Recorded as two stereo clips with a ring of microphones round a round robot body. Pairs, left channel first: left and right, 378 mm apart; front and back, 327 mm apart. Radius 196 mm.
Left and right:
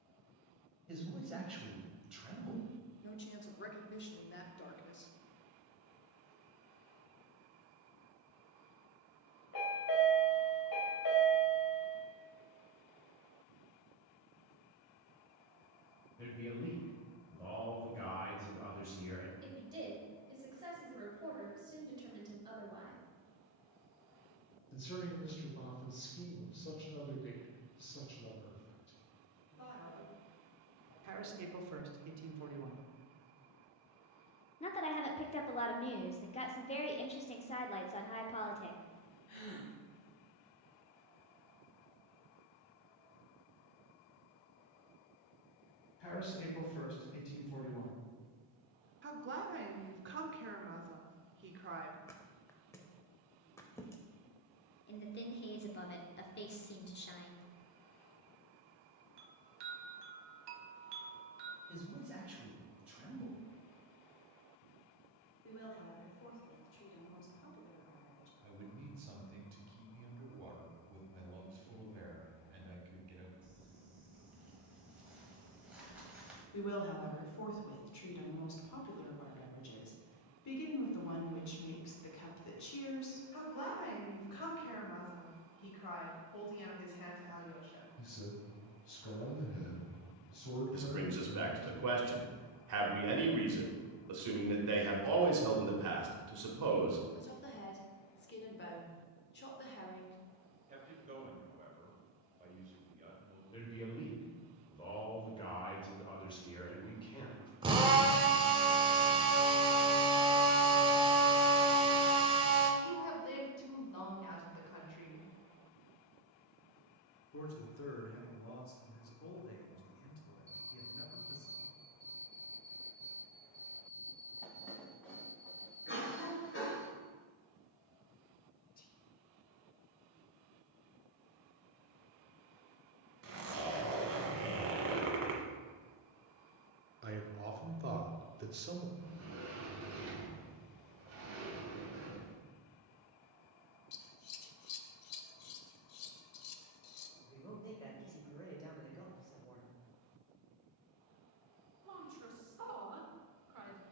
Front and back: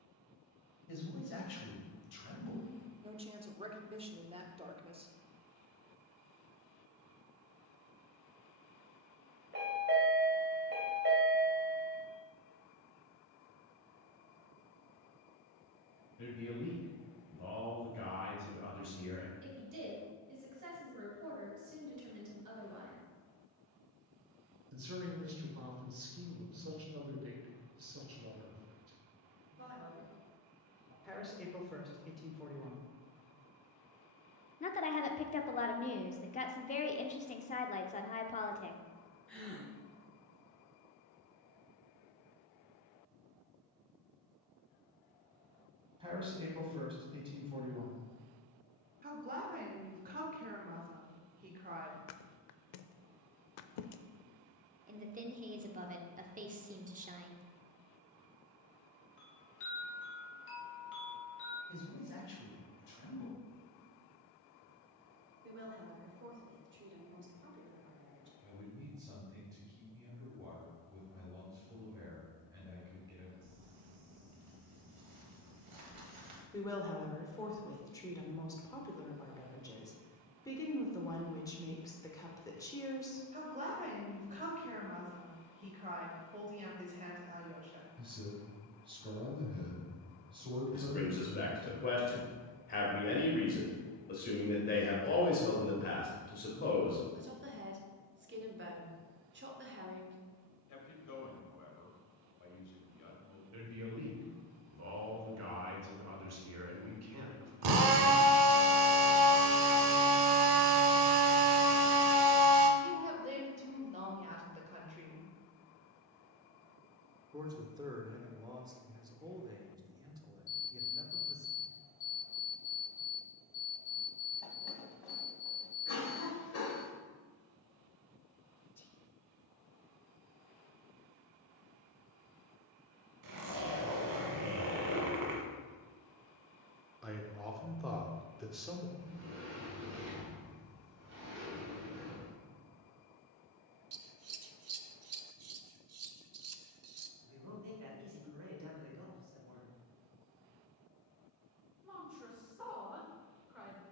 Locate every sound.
0.9 s a man speaking: straight ahead, 2.5 m
3.0 s a woman speaking: 120° left, 0.8 m
9.5 s a chime: 125° left, 3 m
16.2 s a man speaking: 10° left, 3 m
19.4 s a woman speaking: 170° right, 2.5 m
24.7 s a man speaking: 145° left, 2 m
29.5 s a man speaking: 130° left, 3 m
31.0 s a man speaking: 90° right, 1.1 m
34.6 s a woman speaking: 40° left, 0.8 m
39.3 s a gasp: 85° left, 2.5 m
46.0 s a man speaking: 105° left, 2.5 m
49.0 s a woman speaking: 130° right, 1.0 m
52.1 s a thud: 5° left, 0.5 m
54.9 s a woman speaking: 130° left, 1.0 m
59.2 s a chime: 60° right, 1.0 m
61.7 s a man speaking: 5° right, 2.0 m
65.4 s a woman speaking: 135° left, 2 m
68.4 s a man speaking: 100° right, 2.5 m
73.4 s crumpling: 175° right, 1.6 m
76.5 s a woman speaking: 75° left, 1.7 m
83.3 s a woman speaking: 115° left, 2.5 m
88.0 s a man speaking: 105° left, 3 m
90.7 s a man speaking: 60° right, 1.7 m
97.2 s a woman speaking: 140° left, 1.3 m
100.7 s a man speaking: 20° right, 1.9 m
103.5 s a man speaking: 165° left, 1.8 m
107.6 s a drill: 165° right, 0.8 m
112.8 s a woman speaking: 115° left, 1.7 m
117.3 s a man speaking: 110° left, 1.2 m
120.5 s an alarm clock: 5° left, 1.6 m
125.9 s a cough: 35° left, 2.5 m
128.8 s whispering: 75° left, 0.7 m
133.2 s a zipper: 145° right, 1.2 m
137.0 s a man speaking: 90° right, 0.9 m
139.0 s a sliding door: 135° right, 1.9 m
143.9 s scissors: 130° left, 0.5 m
147.2 s a man speaking: 170° left, 2 m
151.8 s a woman speaking: 95° right, 1.6 m